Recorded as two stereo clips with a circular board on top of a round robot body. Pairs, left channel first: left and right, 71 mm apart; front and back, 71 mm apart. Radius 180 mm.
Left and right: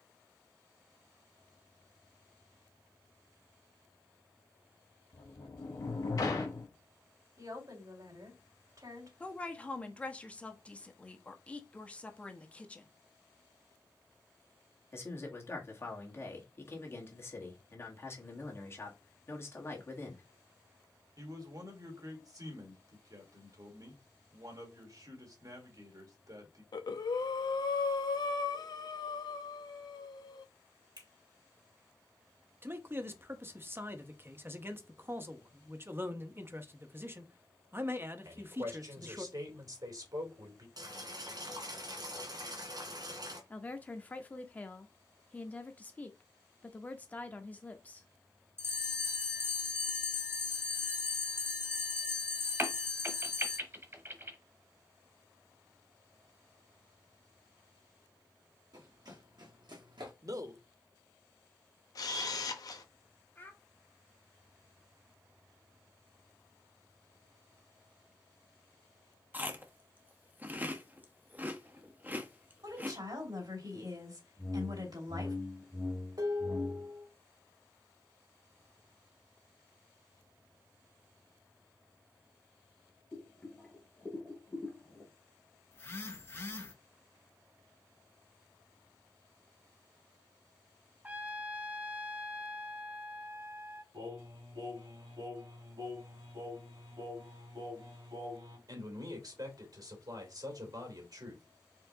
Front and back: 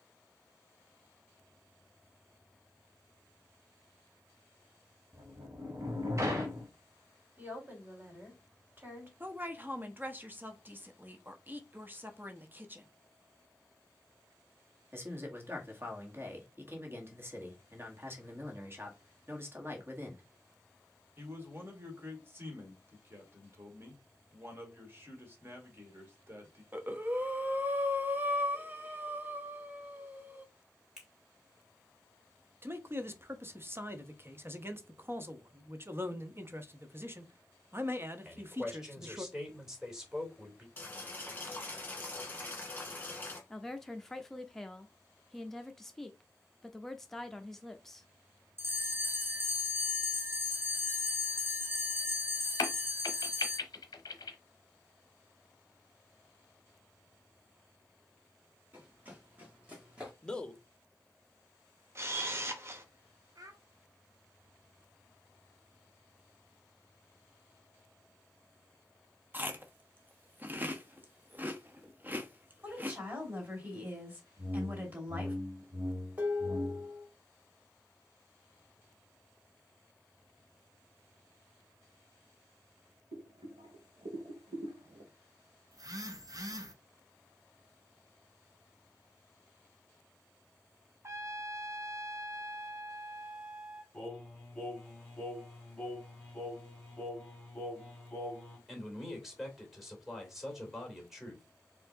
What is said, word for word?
He opened the letter, turned. Go right home and dress yourself decently, or eat your supper in the kitchen. As soon as it was dark the following day, he came again to the city, and on passing the millinery shop, noticed a light within. He was one of your great seamen, the captain told me. One of your shrewdest navigators that the... To make clear this purposive side of the case as against the causal one, which alone interested the physician, I may add a few features to the short... statements they spoke would be... Albert turned frightfully pale. He endeavored to speak, but the words died on his lips. No. What a child lover he is, and what a delight. And when we expect it to supply such a body of truth,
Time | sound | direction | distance
5.1 | a sliding door | 130° left | 0.8 m
7.4 | a woman speaking | 120° right | 3 m
9.2 | a woman speaking | 145° left | 1.1 m
14.9 | a man speaking | 130° left | 1.9 m
21.2 | a man speaking | 120° right | 2 m
26.7 | breathing | 115° left | 0.6 m
31.0 | a finger snap | 100° right | 2.5 m
32.6 | a man speaking | 135° right | 1.0 m
38.2 | a man speaking | 100° right | 2.5 m
40.8 | boiling | 65° right | 1.7 m
43.5 | a woman speaking | 75° left | 0.9 m
48.6 | a bell | 135° right | 1.3 m
52.6 | a crack | 35° right | 0.7 m
58.7 | running footsteps | 115° right | 2 m
60.2 | a man speaking | 75° right | 1.1 m
62.0 | a camera shutter | 125° left | 0.7 m
63.4 | a child speaking | 150° left | 1.6 m
69.3 | chewing | 135° right | 1.1 m
72.6 | a woman speaking | 115° right | 3 m
74.4 | a whoosh | 170° right | 1.0 m
76.2 | dishes clattering | 110° right | 2.5 m
83.1 | boiling | 165° left | 0.9 m
85.7 | a phone buzzing | 145° left | 1.0 m
91.0 | a trumpet | 150° right | 1.0 m
93.9 | singing | 80° right | 2 m
98.7 | a man speaking | 95° right | 2.5 m